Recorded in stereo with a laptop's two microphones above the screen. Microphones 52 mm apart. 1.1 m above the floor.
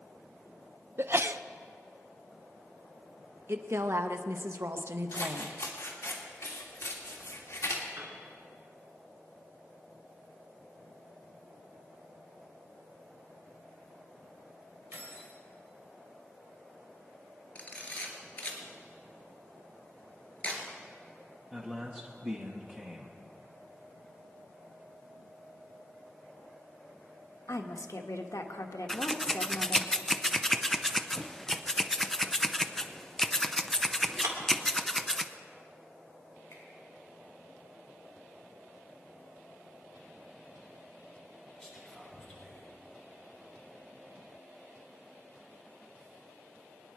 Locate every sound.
1.0 s a sneeze: 50° right (ahead or behind), 0.6 m
3.5 s a woman speaking: 55° right (ahead or behind), 0.7 m
5.1 s scissors: 60° left (ahead or behind), 2.5 m
8.0 s a piano: 50° right (ahead or behind), 3.5 m
14.9 s keys jangling: 50° right (ahead or behind), 3.5 m
17.6 s a camera shutter: 25° left (ahead or behind), 3 m
21.5 s a man speaking: 20° right (ahead or behind), 0.9 m
27.5 s a woman speaking: 85° left, 1.2 m
28.9 s scissors: 10° left (ahead or behind), 0.6 m
34.2 s a clap: 85° right, 2.5 m
36.5 s a finger snap: 50° left (ahead or behind), 7 m
41.6 s whispering: 10° left (ahead or behind), 4.5 m